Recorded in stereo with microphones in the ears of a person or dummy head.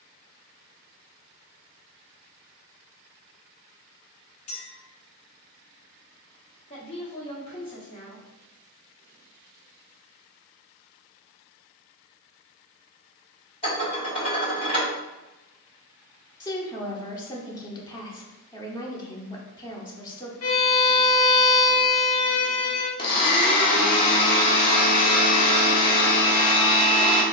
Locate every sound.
4.5 s a clink: 40° left (ahead or behind), 1.9 m
6.7 s a woman speaking: 30° left (ahead or behind), 0.9 m
13.6 s dishes clattering: 35° left (ahead or behind), 1.8 m
16.4 s a woman speaking: 20° left (ahead or behind), 0.7 m
20.4 s a violin: 80° left, 0.7 m
23.0 s a blender: 25° left (ahead or behind), 0.8 m